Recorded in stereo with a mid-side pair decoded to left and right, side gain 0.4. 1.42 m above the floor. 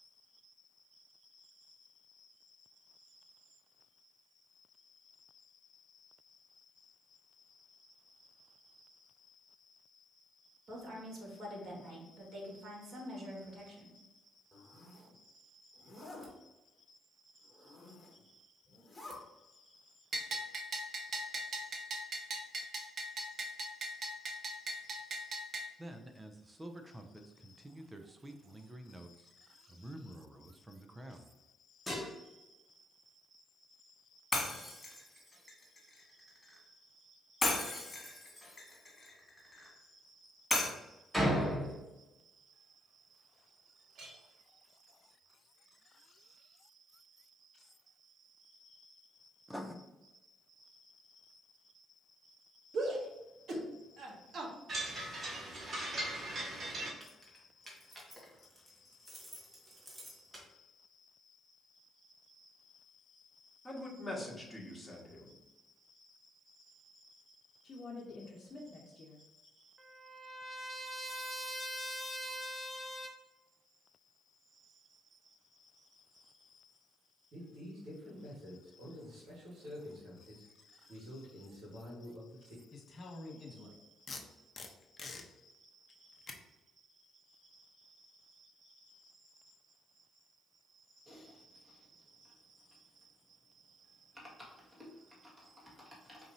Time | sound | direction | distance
10.7 | a woman speaking | 55° right | 1.8 m
14.5 | a zipper | 10° left | 1.6 m
20.1 | a bell | 55° right | 0.7 m
25.8 | a man speaking | 20° right | 0.5 m
31.9 | dishes clattering | straight ahead | 1.6 m
34.3 | breaking glass | 25° left | 1.7 m
41.1 | a door slam | 5° right | 1.9 m
44.0 | a clink | 70° right | 1.4 m
49.5 | writing | straight ahead | 0.5 m
52.7 | a shout | 65° right | 1.2 m
54.7 | a chime | 45° right | 1.9 m
57.0 | keys jangling | 25° right | 1.6 m
63.6 | a man speaking | 5° left | 1.5 m
67.6 | a woman speaking | 45° left | 0.9 m
69.8 | a trumpet | 15° right | 0.8 m
77.3 | a man speaking | 65° right | 1.7 m
82.7 | a man speaking | 35° left | 1.4 m
84.1 | tape being pulled | 35° left | 0.7 m
91.1 | typing on a keyboard | 15° right | 1.7 m